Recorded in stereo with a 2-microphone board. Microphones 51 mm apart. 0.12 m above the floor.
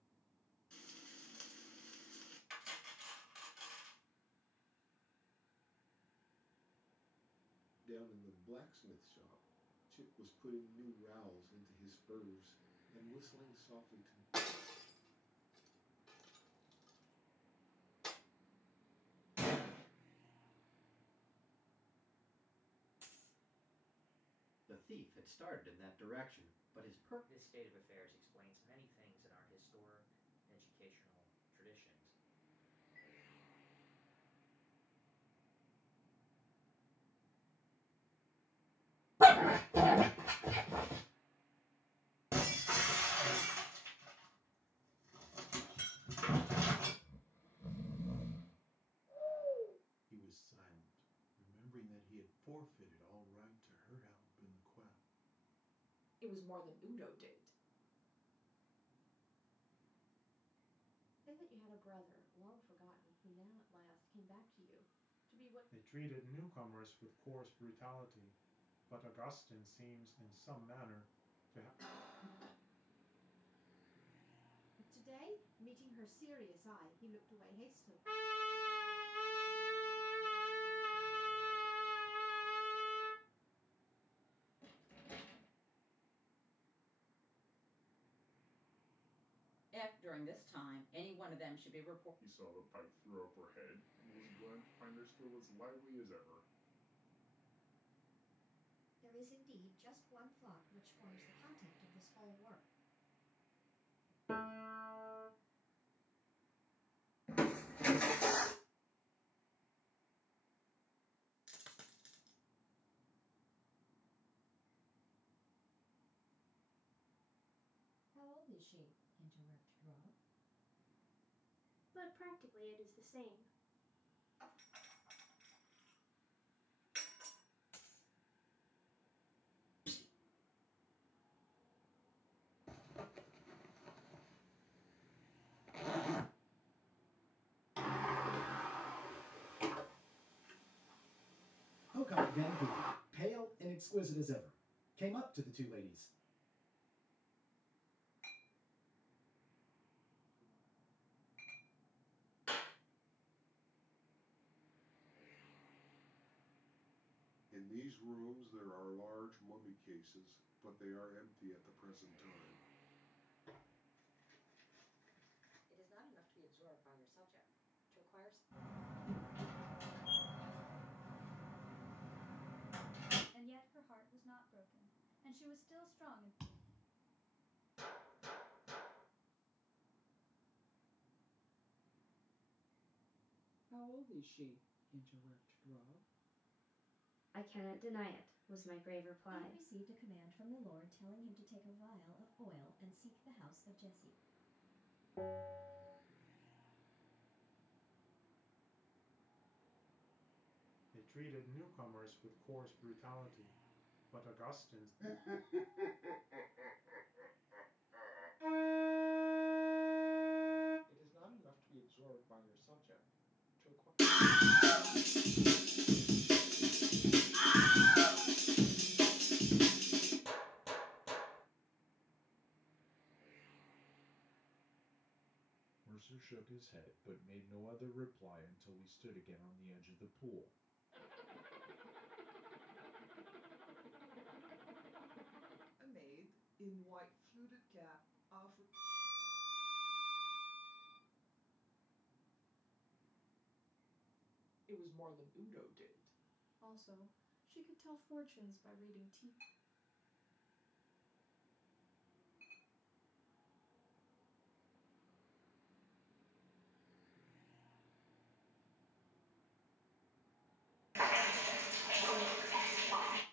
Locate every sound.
0.7 s frying: 20° left (ahead or behind), 0.8 m
2.5 s cutlery clinking: 5° right (ahead or behind), 1.5 m
7.8 s a man speaking: 5° right (ahead or behind), 1.5 m
14.3 s breaking glass: 10° left (ahead or behind), 0.6 m
19.4 s a gunshot: 50° right (ahead or behind), 2 m
23.0 s a dropped coin: 50° right (ahead or behind), 0.8 m
24.7 s a man speaking: 30° right (ahead or behind), 2 m
27.3 s a man speaking: 40° right (ahead or behind), 1.7 m
33.0 s a chime: centre (ahead or behind), 1.8 m
39.2 s a dog barking: 65° right (ahead or behind), 0.9 m
42.3 s breaking glass: 65° right (ahead or behind), 1.7 m
47.0 s snoring: 55° left (ahead or behind), 0.6 m
50.1 s a man speaking: 10° right (ahead or behind), 1.5 m
56.2 s a woman speaking: 5° right (ahead or behind), 1.5 m
61.3 s a woman speaking: centre (ahead or behind), 1.2 m
65.7 s a man speaking: 15° left (ahead or behind), 1.5 m
71.8 s a cough: 20° left (ahead or behind), 1.4 m
74.8 s a woman speaking: 5° left (ahead or behind), 1.3 m
78.0 s a trumpet: 35° right (ahead or behind), 1.5 m
84.6 s a rattle: 30° left (ahead or behind), 0.8 m
89.7 s a woman speaking: 5° left (ahead or behind), 1.8 m
92.2 s a man speaking: 25° right (ahead or behind), 1.9 m
99.0 s a woman speaking: 5° right (ahead or behind), 1.6 m
104.3 s a piano: 10° left (ahead or behind), 0.7 m
107.3 s crushing: 25° left (ahead or behind), 0.6 m
111.5 s a dropped coin: 20° right (ahead or behind), 0.6 m
118.1 s a woman speaking: 50° right (ahead or behind), 2 m
121.9 s a woman speaking: 5° left (ahead or behind), 1.6 m
124.4 s a doorbell: 25° right (ahead or behind), 1.8 m
127.7 s a dropped coin: 45° left (ahead or behind), 0.7 m
129.9 s a clunk: 35° left (ahead or behind), 0.7 m
132.7 s a zipper: 10° left (ahead or behind), 0.5 m
137.8 s a sliding door: 25° right (ahead or behind), 1.2 m
141.9 s a man speaking: 45° right (ahead or behind), 2.0 m
148.2 s a clink: 50° left (ahead or behind), 1.1 m
152.5 s a clap: 25° left (ahead or behind), 1.1 m
157.5 s a man speaking: 15° right (ahead or behind), 1.1 m
163.5 s tearing paper: 35° left (ahead or behind), 1.5 m
165.7 s a man speaking: 10° right (ahead or behind), 1.9 m
168.5 s a door slam: 50° right (ahead or behind), 2.0 m
173.3 s a woman speaking: 25° right (ahead or behind), 2.0 m
176.4 s a thud: 5° right (ahead or behind), 1.3 m
177.8 s a gunshot: 10° right (ahead or behind), 2 m
183.7 s a woman speaking: 40° right (ahead or behind), 1.9 m
187.3 s a woman speaking: 20° left (ahead or behind), 1.8 m
189.3 s a woman speaking: 15° right (ahead or behind), 2 m
195.2 s a bell: 60° left (ahead or behind), 0.6 m
200.9 s a man speaking: 5° left (ahead or behind), 1.5 m
205.0 s laughter: 25° right (ahead or behind), 1.7 m
208.4 s a flute: 40° right (ahead or behind), 0.8 m
210.9 s a man speaking: 5° right (ahead or behind), 1.4 m
214.0 s a scream: 10° left (ahead or behind), 1.2 m
220.2 s a gunshot: centre (ahead or behind), 0.8 m
225.8 s a man speaking: centre (ahead or behind), 1.5 m
230.9 s a zipper: 20° right (ahead or behind), 0.7 m
235.8 s a woman speaking: 20° right (ahead or behind), 1.3 m
238.7 s a violin: 25° right (ahead or behind), 1.4 m
244.7 s a woman speaking: 45° right (ahead or behind), 1.5 m
246.6 s a woman speaking: 10° right (ahead or behind), 1.1 m
249.4 s a clink: 45° right (ahead or behind), 1.6 m
260.9 s dripping: 60° right (ahead or behind), 0.5 m